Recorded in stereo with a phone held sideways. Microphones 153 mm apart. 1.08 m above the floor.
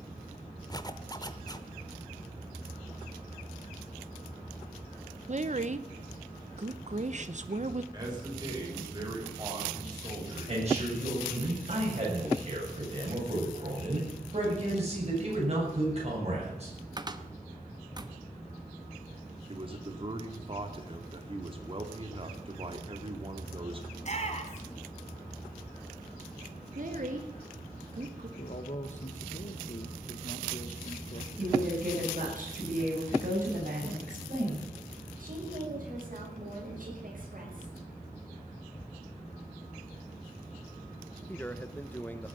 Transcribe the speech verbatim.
Larry, good gracious, where was... As the day was very hot and sultry, and cheerful to me, I had no care for them or for the Cronin, for I began to see that they were not good comrades. It was a diverting thought to him that he was wealthy enough to buy every one of those. Larry, although sensibility is not good, you would have given much to be able to go to the man and explain. She hated herself more than she could express. Peter had been doing the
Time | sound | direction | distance
0.7 | a zipper | 25° left (ahead or behind) | 0.8 m
5.3 | a woman speaking | 50° right (ahead or behind) | 0.9 m
7.9 | a man speaking | 30° right (ahead or behind) | 6.5 m
10.5 | a man speaking | 45° right (ahead or behind) | 7.5 m
17.0 | a cupboard door | 25° right (ahead or behind) | 0.9 m
19.5 | a man speaking | 35° right (ahead or behind) | 2 m
24.0 | a shout | 45° left (ahead or behind) | 3 m
26.8 | a woman speaking | 60° right (ahead or behind) | 1.5 m
28.4 | a man speaking | 50° left (ahead or behind) | 1.0 m
31.4 | a woman speaking | 55° right (ahead or behind) | 8.5 m
35.2 | a woman speaking | 65° right (ahead or behind) | 6.5 m
41.3 | a man speaking | 10° left (ahead or behind) | 0.9 m